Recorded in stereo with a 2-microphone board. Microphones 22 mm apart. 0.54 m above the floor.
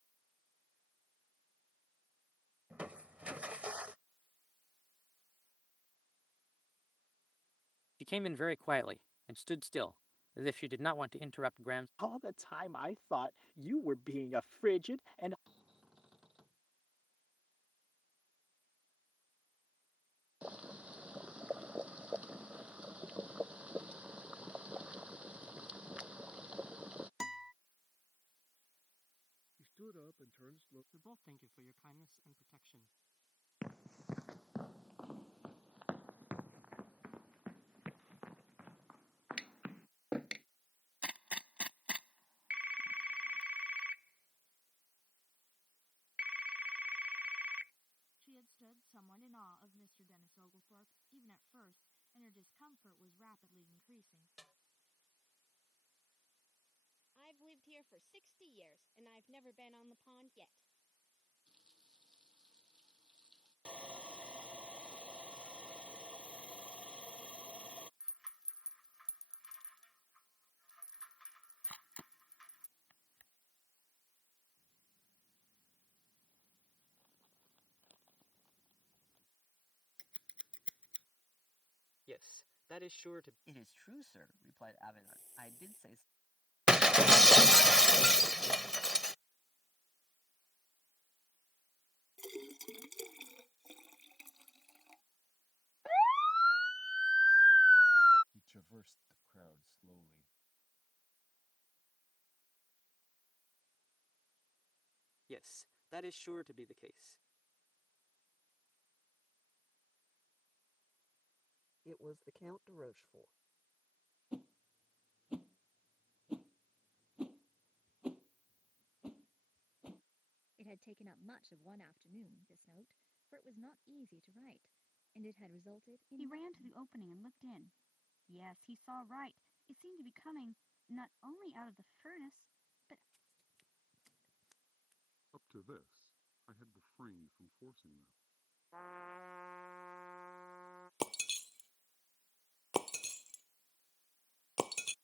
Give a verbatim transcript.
She came in very quietly and stood still, as if she did not want to interrupt Graham's. All the time I thought you were being a frigid and... He stood up and turned slow. We both thank you for your kindness and protection. She had stood somewhat in awe of Mister Dennis Oglethorpe, even at first, and her discomfort was rapidly increasing. I've lived here for sixty years, and I've never been on the pond yet. Yes, that is sure to... It is true, sir, replied Avenant. I did say so. He traversed the crowd slowly. Yes, that is sure to be the case. It was the Count de Rochefort. It had taken up much of one afternoon, this note, for it was not easy to write, and it had resulted in... He ran to the opening and looked in. Yes, he saw right. It seemed to be coming not only out of the furnace, but... Up to this, I had refrained from forcing them.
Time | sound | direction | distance
2.7 | crushing | 85° right | ?
8.0 | a man speaking | 20° left (ahead or behind) | ?
12.0 | a man speaking | 35° left (ahead or behind) | ?
15.5 | a cupboard door | 30° right (ahead or behind) | ?
20.4 | boiling | 60° right (ahead or behind) | ?
27.2 | a guitar | 20° right (ahead or behind) | ?
29.6 | a man speaking | 75° right (ahead or behind) | ?
30.9 | a man speaking | 40° right (ahead or behind) | ?
33.6 | running footsteps | 35° left (ahead or behind) | ?
39.4 | tapping | 45° right (ahead or behind) | ?
41.0 | a gunshot | 50° right (ahead or behind) | ?
42.5 | a phone ringing | 65° right (ahead or behind) | ?
48.2 | a woman speaking | 45° right (ahead or behind) | ?
54.4 | a snare drum | centre (ahead or behind) | ?
57.1 | a woman speaking | 30° left (ahead or behind) | ?
61.5 | a running tap | 40° right (ahead or behind) | ?
63.6 | sawing | 45° right (ahead or behind) | ?
68.0 | a rattle | 35° left (ahead or behind) | ?
71.7 | a camera shutter | 60° left (ahead or behind) | ?
74.6 | crumpling | 75° right (ahead or behind) | ?
80.0 | scissors | 45° right (ahead or behind) | ?
82.1 | a man speaking | 50° right (ahead or behind) | ?
83.5 | a man speaking | 25° left (ahead or behind) | ?
85.0 | a hiss | 5° right (ahead or behind) | ?
86.7 | breaking glass | 35° right (ahead or behind) | ?
92.2 | a splash | centre (ahead or behind) | ?
95.8 | a siren | 25° left (ahead or behind) | ?
98.3 | a man speaking | 5° left (ahead or behind) | ?
105.3 | a man speaking | 20° left (ahead or behind) | ?
111.8 | a woman speaking | centre (ahead or behind) | ?
114.3 | a whoosh | 45° right (ahead or behind) | ?
120.6 | a woman speaking | 45° right (ahead or behind) | ?
126.2 | a woman speaking | 40° right (ahead or behind) | ?
133.1 | footsteps | 15° right (ahead or behind) | ?
135.3 | a man speaking | 80° right | ?
138.7 | a trumpet | 20° left (ahead or behind) | ?
141.0 | breaking glass | 20° right (ahead or behind) | ?